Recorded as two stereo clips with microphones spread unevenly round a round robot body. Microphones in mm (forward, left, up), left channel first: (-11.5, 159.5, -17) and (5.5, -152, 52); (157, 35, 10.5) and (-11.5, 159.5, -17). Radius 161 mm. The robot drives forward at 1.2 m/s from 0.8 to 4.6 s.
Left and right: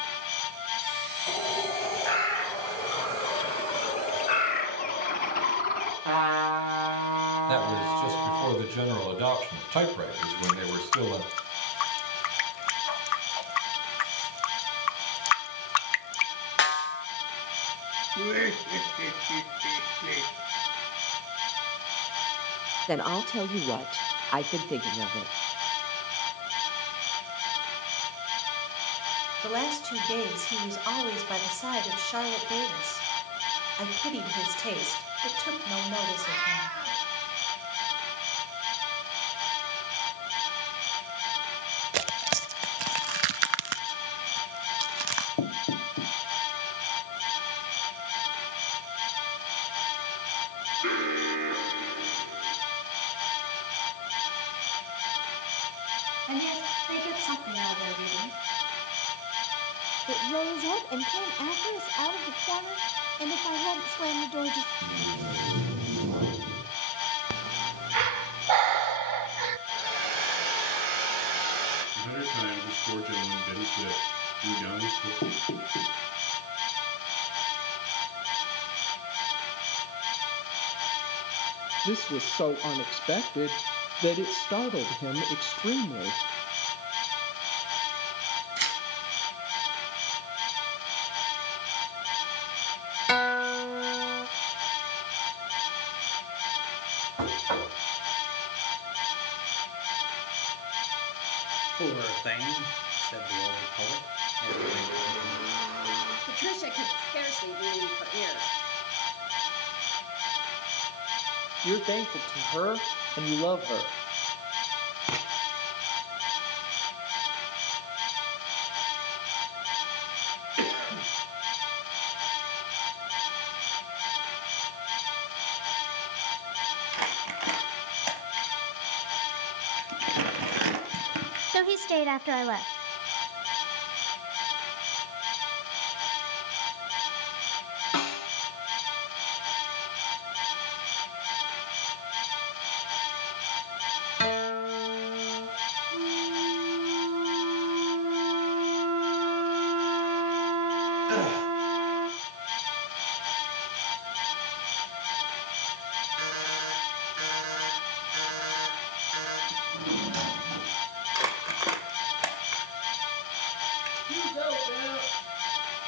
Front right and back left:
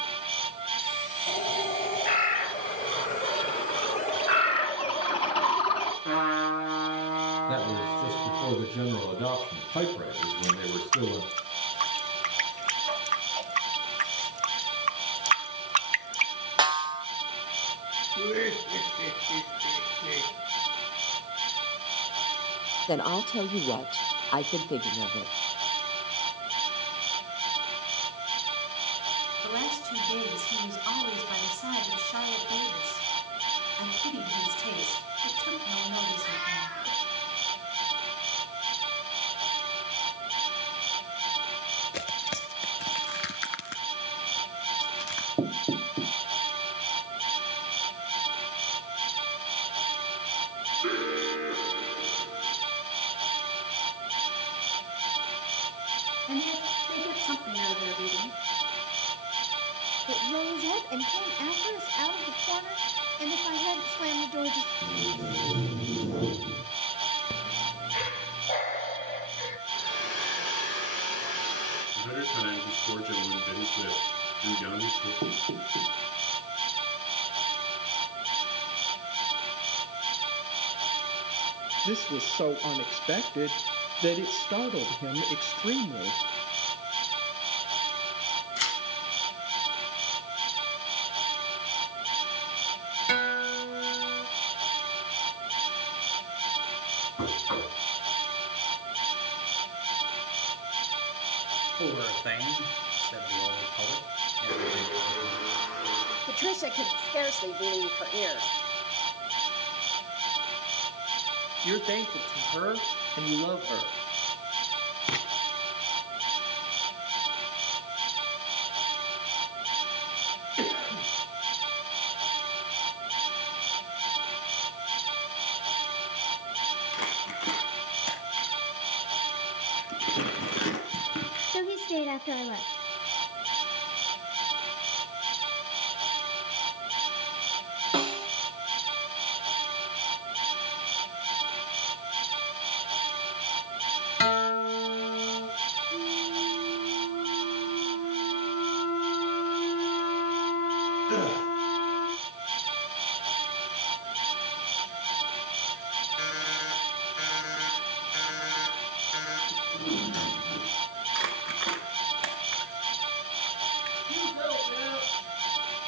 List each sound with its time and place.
1.3 s a bird: 10° left, 6.5 m; by 6.0 s 25° left, 2.5 m
6.0 s a trumpet: 90° right, 4.5 m
7.5 s a man speaking: 115° right, 4 m
10.2 s a running tap: 90° left, 0.8 m
16.6 s a snare drum: 95° left, 1.3 m
18.2 s laughter: 155° right, 2 m
22.9 s a woman speaking: 30° left, 0.9 m
29.4 s a woman speaking: straight behind, 4 m
36.2 s a cat meowing: 125° right, 5.5 m
41.9 s tearing paper: 85° right, 0.8 m
45.4 s knocking: 75° left, 0.6 m
50.8 s an alarm: 150° right, 6 m
56.3 s a woman speaking: 125° right, 7.5 m
60.1 s a woman speaking: 140° left, 1.0 m
64.8 s tape being pulled: 115° right, 6 m
67.3 s breathing: 95° right, 0.7 m
69.7 s a hair dryer: 75° right, 3.5 m
72.0 s a man speaking: 25° right, 8.5 m
75.2 s knocking: 145° left, 1.3 m
81.8 s a woman speaking: 140° left, 1.0 m
88.6 s tearing paper: 30° right, 3 m
93.1 s a guitar: 175° left, 1.5 m
97.2 s knocking: 80° right, 5.5 m
101.8 s a man speaking: 140° left, 2.5 m
104.5 s a blender: 25° right, 9 m
106.3 s a woman speaking: 40° left, 1.9 m
111.6 s a man speaking: 160° left, 1.8 m
115.1 s writing: 5° right, 1.9 m
120.6 s a cough: 130° right, 5 m
126.9 s crumpling: 75° right, 3 m
131.5 s a woman speaking: 105° right, 0.9 m
137.9 s a snare drum: 85° left, 1.5 m
144.2 s a guitar: 25° left, 4 m
145.9 s a flute: 100° right, 5 m
151.1 s a gasp: 70° right, 6 m
156.2 s an alarm clock: 40° right, 8 m
159.5 s a drawer: 70° right, 2.5 m
161.2 s crumpling: 170° right, 3 m
164.1 s a child speaking: 165° left, 4 m